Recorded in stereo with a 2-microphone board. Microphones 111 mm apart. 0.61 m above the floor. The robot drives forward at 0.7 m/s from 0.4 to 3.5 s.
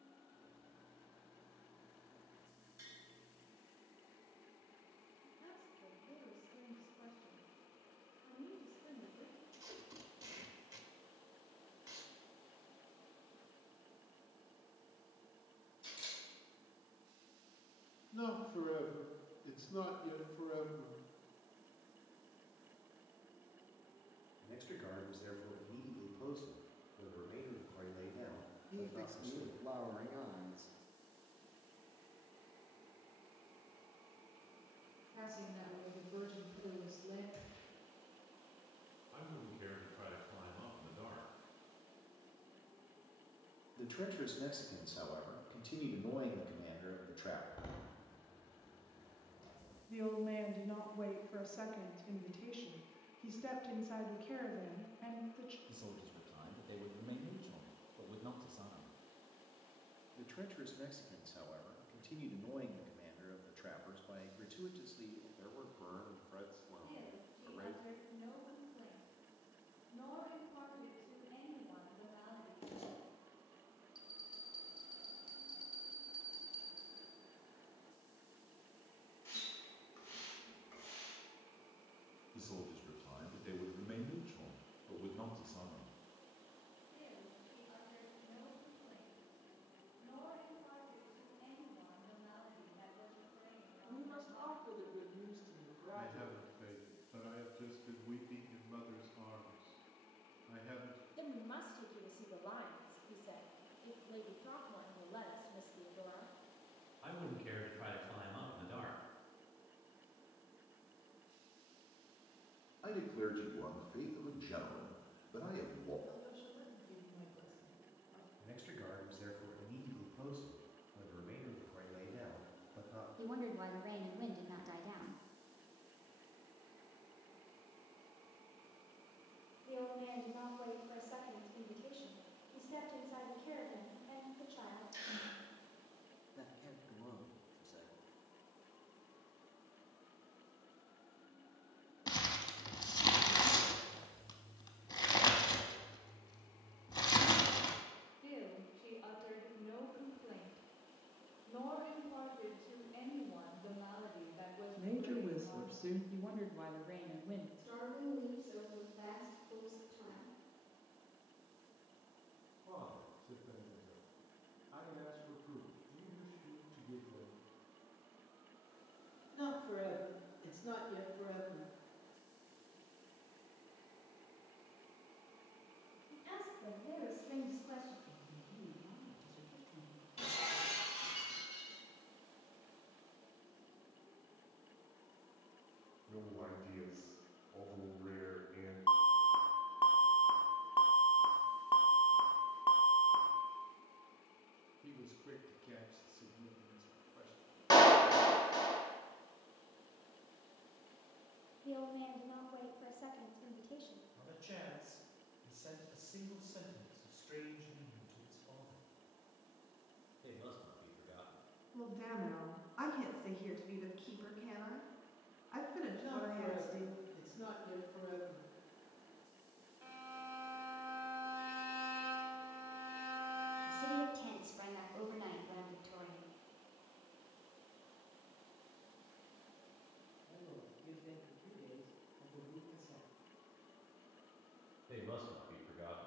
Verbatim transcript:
That's a very strange question. I need to spend a week. Not forever. It's not yet forever. An extra guard was therefore immediately posted, where the remainder of the party lay down. He fixed me with glowering eyes. Passing that way, the virgin pillars lay. I wouldn't care to try to climb up in the dark. The treacherous Mexicans, however, continued annoying the commander of the trap. The old man did not wait for a second invitation. He stepped inside the caravan, and the, the soldiers replied that they would remain neutral, but would not disarm. The treacherous Mexicans, however, continued annoying the commander of the trappers by gratuitously... There were Byrne and Fred Sloan. Still, he uttered no complaint, nor imparted to anyone the malady. The soldiers replied that they would remain neutral, but would not disarm. Still, he uttered no complaint, nor imparted to anyone the malady that was preying. We must offer the good news to you gradually. I haven't faith, but I have just been weeping in mother's arms. I haven't... Then we must take you to see the lions, he said, if Lady Throckmorton will let us, Miss Theodora. I wouldn't care to try to climb up in the dark. I declare to you on the faith of a gentleman, but I have walked. Alyosha, let me give you my blessing. An extra guard was therefore immediately posted, where the remainder of the party lay down, but not... He wondered why the rain and wind did not die down. The old man did not wait for a second invitation. He stepped inside the caravan, and the child... That can't go on, she said. Still, she uttered no complaint, nor imparted to anyone the malady that was... Major Whistler soon he wondered why the rain and wind... Starving leaves over the vast pools of time. Father, said Benedetto, I ask for proof. Do you wish me to give them? Not forever. It's not yet forever. He asked the very strange question. No ideas, although rare and... He was quick to catch the significance of the question. The old man did not wait for a second invitation. On a chance, he sent a single sentence of strange meaning to his father. It must not be forgotten. Well, damn it all. I can't stay here to be the keeper, can I? I've finished what I had to do. It's not yet forever. The city of Kent sprang up overnight when Victorian. My lord, give them for three days at the Rue Cassette. They must not be forgotten.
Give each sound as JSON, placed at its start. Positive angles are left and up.
{"t": 2.8, "sound": "tapping", "side_deg": -30, "distance_m": 1.3}
{"t": 5.2, "sound": "a woman speaking", "side_deg": 40, "distance_m": 0.9}
{"t": 9.5, "sound": "tape being pulled", "side_deg": -35, "distance_m": 0.6}
{"t": 15.8, "sound": "a camera shutter", "side_deg": 45, "distance_m": 2.5}
{"t": 18.1, "sound": "a man speaking", "side_deg": 50, "distance_m": 0.8}
{"t": 24.4, "sound": "a man speaking", "side_deg": 45, "distance_m": 1.1}
{"t": 28.7, "sound": "a man speaking", "side_deg": -20, "distance_m": 0.6}
{"t": 35.1, "sound": "a woman speaking", "side_deg": -45, "distance_m": 1.8}
{"t": 37.3, "sound": "a gunshot", "side_deg": 65, "distance_m": 2.0}
{"t": 39.1, "sound": "a man speaking", "side_deg": -30, "distance_m": 1.5}
{"t": 43.8, "sound": "a man speaking", "side_deg": 50, "distance_m": 1.0}
{"t": 47.5, "sound": "a door slam", "side_deg": 45, "distance_m": 1.2}
{"t": 49.9, "sound": "a woman speaking", "side_deg": 10, "distance_m": 0.9}
{"t": 55.7, "sound": "a man speaking", "side_deg": -40, "distance_m": 0.7}
{"t": 60.1, "sound": "a man speaking", "side_deg": 10, "distance_m": 0.6}
{"t": 65.4, "sound": "a man speaking", "side_deg": 10, "distance_m": 0.7}
{"t": 66.8, "sound": "a woman speaking", "side_deg": 40, "distance_m": 1.1}
{"t": 72.6, "sound": "a zipper", "side_deg": 65, "distance_m": 0.7}
{"t": 74.0, "sound": "a bell", "side_deg": 40, "distance_m": 1.1}
{"t": 79.2, "sound": "a splash", "side_deg": 25, "distance_m": 1.6}
{"t": 82.3, "sound": "a man speaking", "side_deg": 10, "distance_m": 1.1}
{"t": 86.9, "sound": "a woman speaking", "side_deg": 50, "distance_m": 3.0}
{"t": 93.8, "sound": "a woman speaking", "side_deg": -50, "distance_m": 1.3}
{"t": 95.9, "sound": "a man speaking", "side_deg": -10, "distance_m": 1.0}
{"t": 101.2, "sound": "a woman speaking", "side_deg": 45, "distance_m": 0.9}
{"t": 107.0, "sound": "a man speaking", "side_deg": -5, "distance_m": 2.0}
{"t": 112.8, "sound": "a man speaking", "side_deg": 50, "distance_m": 1.1}
{"t": 116.1, "sound": "a woman speaking", "side_deg": 35, "distance_m": 1.7}
{"t": 118.4, "sound": "a man speaking", "side_deg": -15, "distance_m": 0.9}
{"t": 123.2, "sound": "a woman speaking", "side_deg": -30, "distance_m": 0.7}
{"t": 129.7, "sound": "a woman speaking", "side_deg": 55, "distance_m": 1.6}
{"t": 134.9, "sound": "a gasp", "side_deg": -25, "distance_m": 1.0}
{"t": 136.4, "sound": "a man speaking", "side_deg": 30, "distance_m": 0.7}
{"t": 142.1, "sound": "crumpling", "side_deg": 40, "distance_m": 0.5}
{"t": 148.2, "sound": "a woman speaking", "side_deg": 40, "distance_m": 1.2}
{"t": 154.8, "sound": "a woman speaking", "side_deg": -20, "distance_m": 0.6}
{"t": 156.1, "sound": "a woman speaking", "side_deg": 0, "distance_m": 0.6}
{"t": 157.6, "sound": "a woman speaking", "side_deg": -25, "distance_m": 2.5}
{"t": 162.7, "sound": "a man speaking", "side_deg": -40, "distance_m": 1.1}
{"t": 169.3, "sound": "a man speaking", "side_deg": 55, "distance_m": 1.4}
{"t": 176.1, "sound": "a woman speaking", "side_deg": 80, "distance_m": 3.0}
{"t": 178.1, "sound": "a woman speaking", "side_deg": -30, "distance_m": 1.2}
{"t": 180.2, "sound": "breaking glass", "side_deg": 80, "distance_m": 1.9}
{"t": 186.1, "sound": "a man speaking", "side_deg": 5, "distance_m": 2.5}
{"t": 188.9, "sound": "an alarm", "side_deg": 60, "distance_m": 0.6}
{"t": 194.8, "sound": "a man speaking", "side_deg": -10, "distance_m": 1.1}
{"t": 197.7, "sound": "a clap", "side_deg": 40, "distance_m": 0.7}
{"t": 201.6, "sound": "a woman speaking", "side_deg": 45, "distance_m": 0.8}
{"t": 204.2, "sound": "a man speaking", "side_deg": -30, "distance_m": 2.0}
{"t": 210.2, "sound": "a man speaking", "side_deg": -55, "distance_m": 1.7}
{"t": 211.7, "sound": "a woman speaking", "side_deg": 5, "distance_m": 1.3}
{"t": 216.0, "sound": "a man speaking", "side_deg": 60, "distance_m": 2.5}
{"t": 219.8, "sound": "a violin", "side_deg": -25, "distance_m": 0.5}
{"t": 223.7, "sound": "a woman speaking", "side_deg": -45, "distance_m": 1.0}
{"t": 230.3, "sound": "a man speaking", "side_deg": 20, "distance_m": 1.2}
{"t": 234.9, "sound": "a man speaking", "side_deg": -30, "distance_m": 1.8}